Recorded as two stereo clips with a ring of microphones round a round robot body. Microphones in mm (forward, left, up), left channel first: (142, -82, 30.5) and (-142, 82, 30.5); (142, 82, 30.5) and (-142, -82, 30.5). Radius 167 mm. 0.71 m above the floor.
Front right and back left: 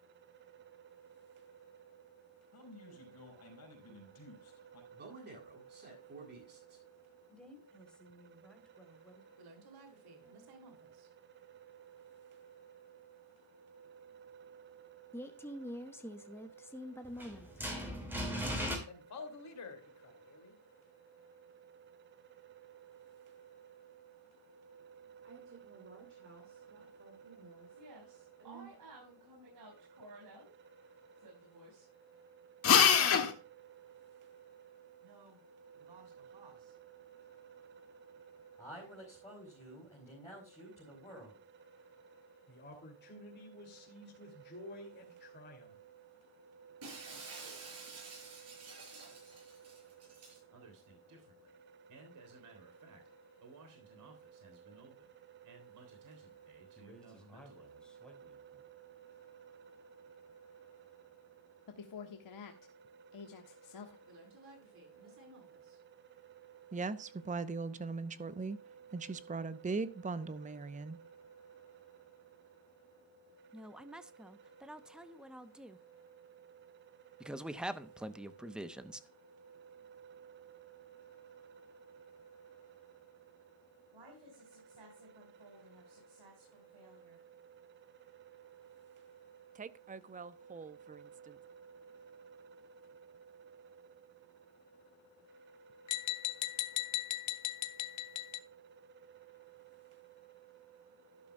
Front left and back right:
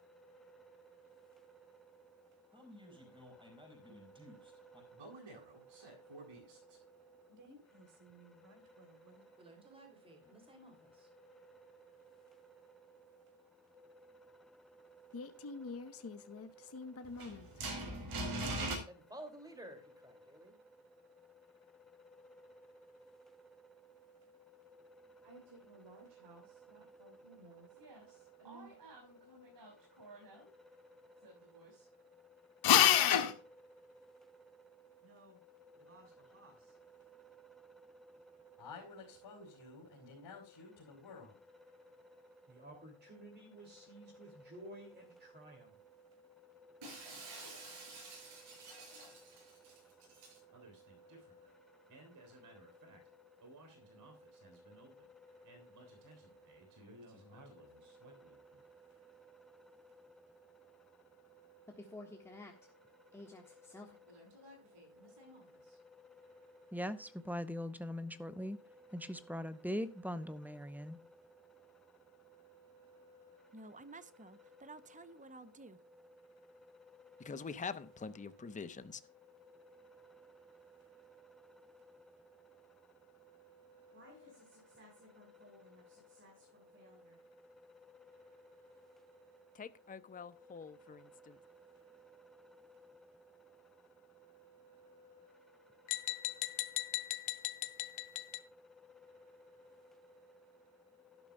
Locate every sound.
2.5 s a man speaking: 75° right, 5 m
4.9 s a man speaking: 150° right, 7.5 m
7.3 s a woman speaking: 115° right, 3.5 m
9.4 s a woman speaking: 135° left, 3 m
15.1 s a woman speaking: 50° left, 1.0 m
17.0 s a rattle: 125° right, 4 m
18.9 s a man speaking: 70° right, 2.5 m
25.2 s a woman speaking: 155° right, 3.5 m
27.7 s a woman speaking: 175° right, 5.5 m
32.6 s a drill: 15° left, 1.8 m
35.0 s a man speaking: 160° left, 5 m
38.6 s a man speaking: 50° left, 5.5 m
42.5 s a man speaking: 90° right, 2.5 m
46.8 s breaking glass: 165° right, 7 m
50.5 s a man speaking: straight behind, 3.5 m
56.8 s a man speaking: 115° right, 4 m
61.7 s a woman speaking: 50° right, 1.4 m
64.1 s a woman speaking: 160° right, 9.5 m
66.7 s a woman speaking: 135° left, 0.7 m
73.5 s a woman speaking: 125° right, 0.7 m
77.2 s a man speaking: 65° left, 0.8 m
83.9 s a woman speaking: 155° left, 5 m
89.5 s a woman speaking: 90° left, 0.6 m
95.9 s tapping: 10° left, 0.9 m